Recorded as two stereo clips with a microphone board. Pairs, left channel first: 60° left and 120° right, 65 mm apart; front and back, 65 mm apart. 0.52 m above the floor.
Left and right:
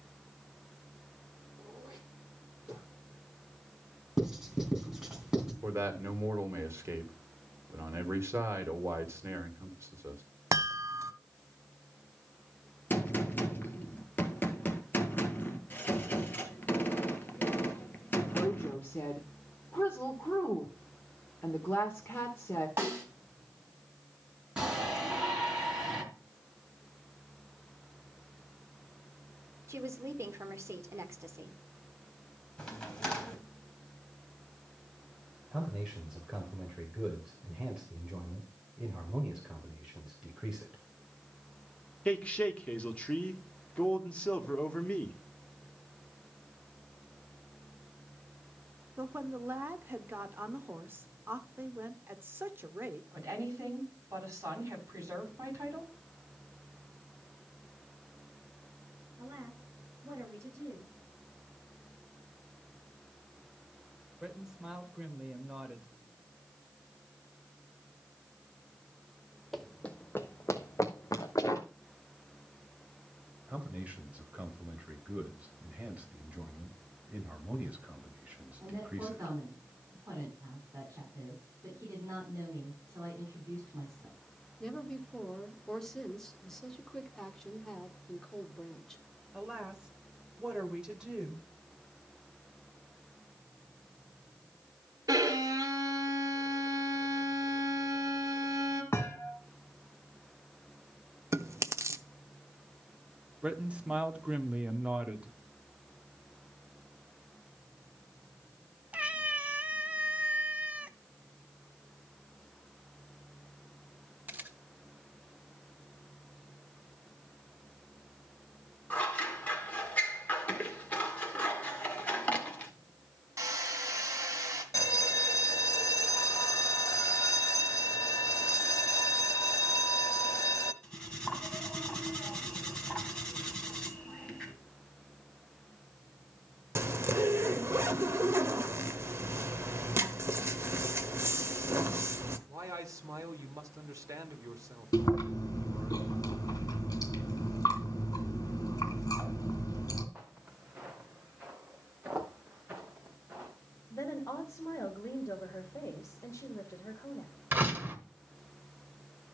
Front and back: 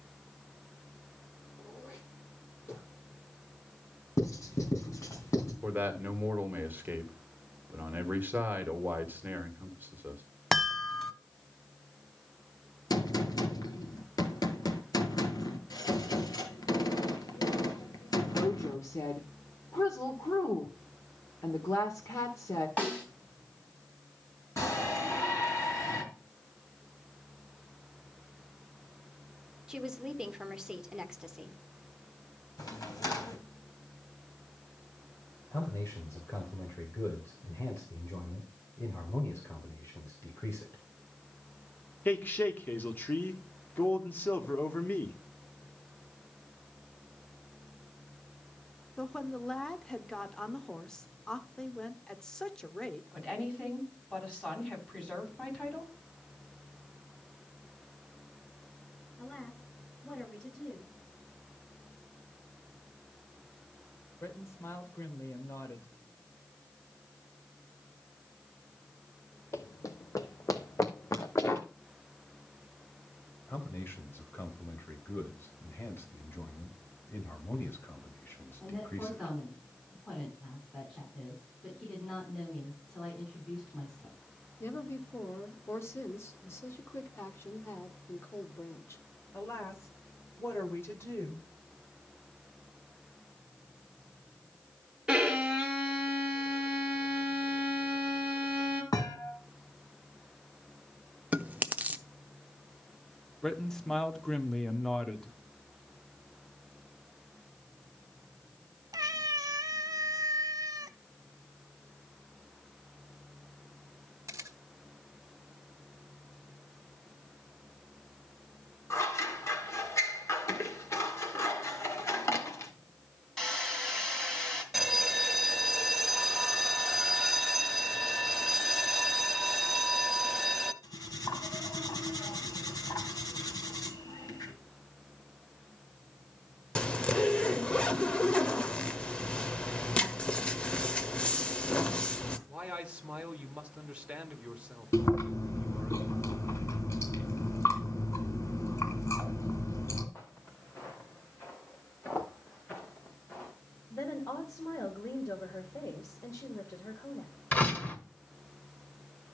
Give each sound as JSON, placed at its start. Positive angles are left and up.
{"t": 1.6, "sound": "throat clearing", "azimuth_deg": -55, "distance_m": 8.0}
{"t": 4.2, "sound": "writing", "azimuth_deg": -35, "distance_m": 3.0}
{"t": 5.6, "sound": "a man speaking", "azimuth_deg": -135, "distance_m": 1.9}
{"t": 10.5, "sound": "a chime", "azimuth_deg": -85, "distance_m": 0.9}
{"t": 12.9, "sound": "a gunshot", "azimuth_deg": 0, "distance_m": 1.7}
{"t": 18.1, "sound": "a woman speaking", "azimuth_deg": 5, "distance_m": 1.7}
{"t": 22.8, "sound": "a snare drum", "azimuth_deg": -70, "distance_m": 4.5}
{"t": 24.6, "sound": "a shout", "azimuth_deg": -45, "distance_m": 5.0}
{"t": 29.7, "sound": "a woman speaking", "azimuth_deg": -105, "distance_m": 1.5}
{"t": 32.6, "sound": "a crack", "azimuth_deg": -15, "distance_m": 3.5}
{"t": 35.5, "sound": "a man speaking", "azimuth_deg": -45, "distance_m": 2.5}
{"t": 42.0, "sound": "a man speaking", "azimuth_deg": 10, "distance_m": 1.4}
{"t": 49.0, "sound": "a woman speaking", "azimuth_deg": -80, "distance_m": 1.1}
{"t": 53.1, "sound": "a woman speaking", "azimuth_deg": -75, "distance_m": 4.5}
{"t": 59.2, "sound": "a woman speaking", "azimuth_deg": -75, "distance_m": 7.0}
{"t": 64.2, "sound": "a man speaking", "azimuth_deg": -40, "distance_m": 1.9}
{"t": 69.5, "sound": "running footsteps", "azimuth_deg": -30, "distance_m": 0.8}
{"t": 73.5, "sound": "a man speaking", "azimuth_deg": -55, "distance_m": 2.5}
{"t": 78.6, "sound": "a woman speaking", "azimuth_deg": -75, "distance_m": 5.5}
{"t": 84.6, "sound": "a woman speaking", "azimuth_deg": -20, "distance_m": 1.6}
{"t": 89.3, "sound": "a woman speaking", "azimuth_deg": -45, "distance_m": 2.5}
{"t": 95.1, "sound": "a violin", "azimuth_deg": -100, "distance_m": 2.0}
{"t": 98.9, "sound": "a thud", "azimuth_deg": 10, "distance_m": 1.9}
{"t": 101.3, "sound": "chewing", "azimuth_deg": -125, "distance_m": 0.7}
{"t": 103.4, "sound": "a man speaking", "azimuth_deg": -75, "distance_m": 1.1}
{"t": 108.9, "sound": "a cat meowing", "azimuth_deg": 170, "distance_m": 0.7}
{"t": 114.3, "sound": "a camera shutter", "azimuth_deg": -170, "distance_m": 1.1}
{"t": 118.9, "sound": "scissors", "azimuth_deg": 5, "distance_m": 1.7}
{"t": 123.4, "sound": "hammering", "azimuth_deg": -80, "distance_m": 2.5}
{"t": 124.7, "sound": "a bell", "azimuth_deg": 90, "distance_m": 0.8}
{"t": 130.8, "sound": "cutlery clinking", "azimuth_deg": -15, "distance_m": 2.5}
{"t": 136.8, "sound": "a zipper", "azimuth_deg": -75, "distance_m": 0.9}
{"t": 142.5, "sound": "a man speaking", "azimuth_deg": -110, "distance_m": 1.6}
{"t": 144.9, "sound": "chewing", "azimuth_deg": 40, "distance_m": 2.5}
{"t": 150.2, "sound": "footsteps", "azimuth_deg": -50, "distance_m": 3.0}
{"t": 153.9, "sound": "a woman speaking", "azimuth_deg": 20, "distance_m": 1.9}
{"t": 157.5, "sound": "a door slam", "azimuth_deg": -65, "distance_m": 1.5}